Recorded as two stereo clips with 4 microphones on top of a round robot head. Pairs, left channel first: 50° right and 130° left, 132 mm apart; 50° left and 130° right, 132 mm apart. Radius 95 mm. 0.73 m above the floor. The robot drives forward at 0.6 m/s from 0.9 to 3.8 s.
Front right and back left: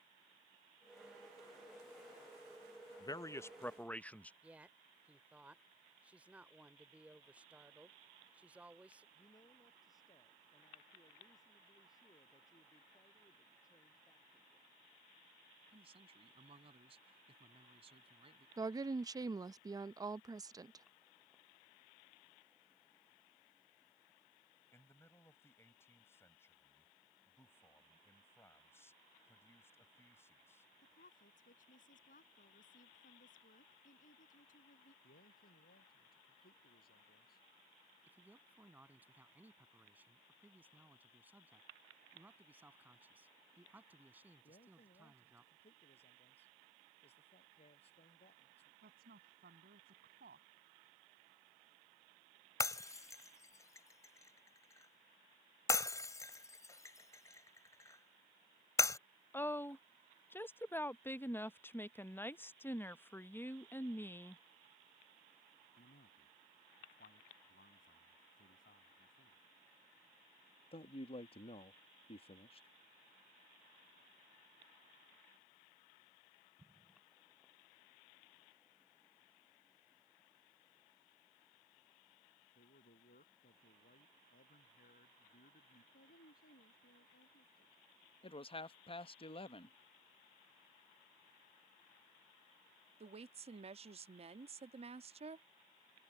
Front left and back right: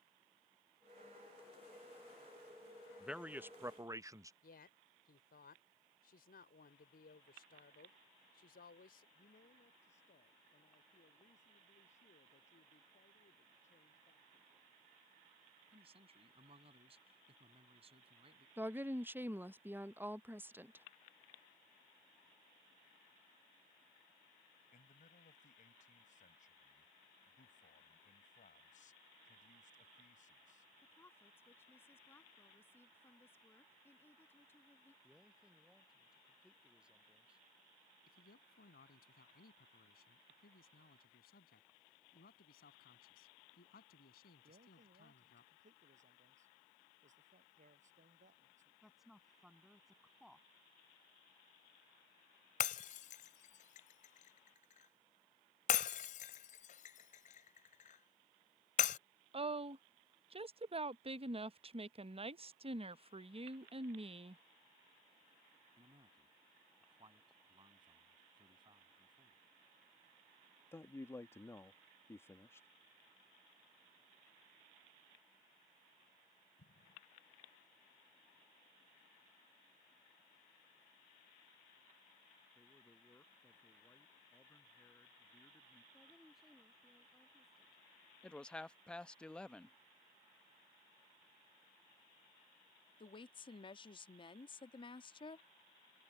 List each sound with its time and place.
3.0 s a man speaking: 50° right; by 4.3 s 115° right
4.4 s a woman speaking: 50° left
9.2 s a woman speaking: 15° left
15.7 s a man speaking: straight behind
18.6 s a woman speaking: 165° left
24.7 s a man speaking: 20° left
30.8 s a woman speaking: 25° right
35.0 s a man speaking: 45° right
38.1 s a man speaking: 50° left
44.4 s a man speaking: 100° right
48.8 s a woman speaking: 140° left
52.6 s breaking glass: 20° left
59.3 s a woman speaking: 120° right
65.8 s a man speaking: 75° right
70.7 s a man speaking: 20° right
76.6 s an explosion: 60° left
82.5 s a man speaking: 25° right
85.9 s a woman speaking: 40° right
88.2 s a man speaking: 30° right
93.0 s a woman speaking: 95° left